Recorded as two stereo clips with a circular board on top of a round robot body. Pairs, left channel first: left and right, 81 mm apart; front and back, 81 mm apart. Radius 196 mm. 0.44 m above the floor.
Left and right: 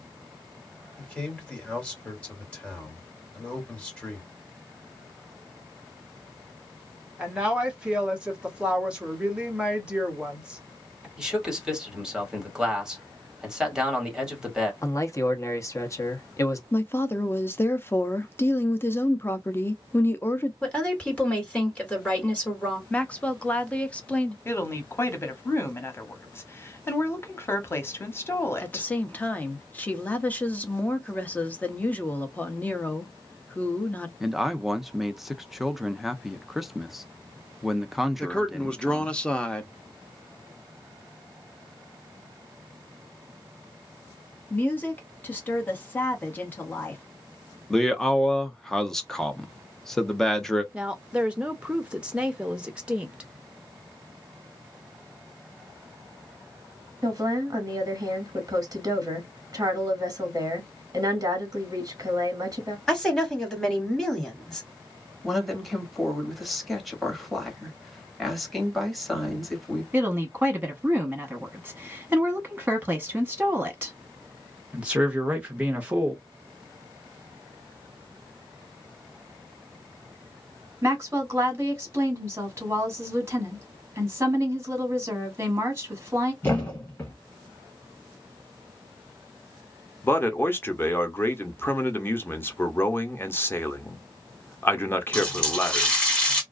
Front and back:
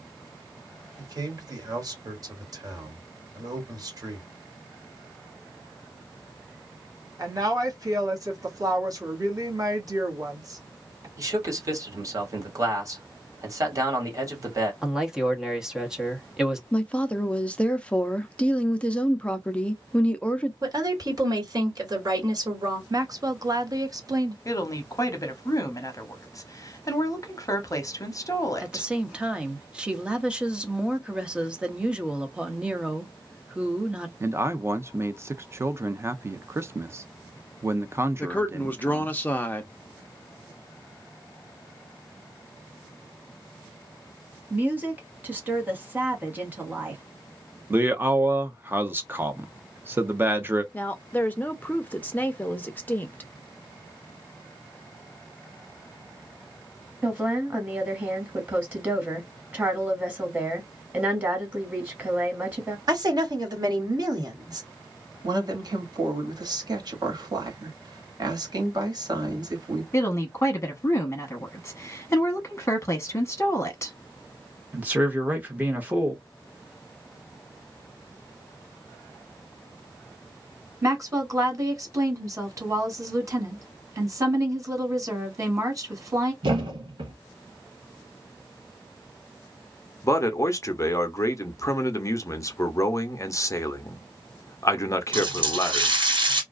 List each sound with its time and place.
1.0 s a man speaking: 160° left, 1.9 m
7.2 s a woman speaking: 165° right, 1.7 m
11.2 s a man speaking: 170° right, 1.7 m
14.8 s a man speaking: 100° left, 0.9 m
16.7 s a woman speaking: 60° left, 0.8 m
20.6 s a woman speaking: 155° left, 1.8 m
22.9 s a woman speaking: 160° left, 1.0 m
24.4 s a woman speaking: 35° left, 1.1 m
28.6 s a woman speaking: 120° left, 1.0 m
34.2 s a man speaking: 175° right, 0.8 m
38.2 s a man speaking: 30° left, 0.9 m
44.5 s a woman speaking: 135° left, 1.3 m
47.7 s a man speaking: 165° left, 0.8 m
50.7 s a woman speaking: 35° right, 0.8 m
57.0 s a woman speaking: 120° right, 1.5 m
62.9 s a woman speaking: 170° left, 1.9 m
65.2 s a woman speaking: straight behind, 1.6 m
69.9 s a woman speaking: 35° right, 1.0 m
74.7 s a man speaking: 140° right, 1.0 m
80.8 s a woman speaking: 140° right, 1.5 m
86.4 s a thud: 155° left, 0.5 m
90.0 s a man speaking: 35° left, 0.9 m
95.1 s a running tap: 165° left, 1.8 m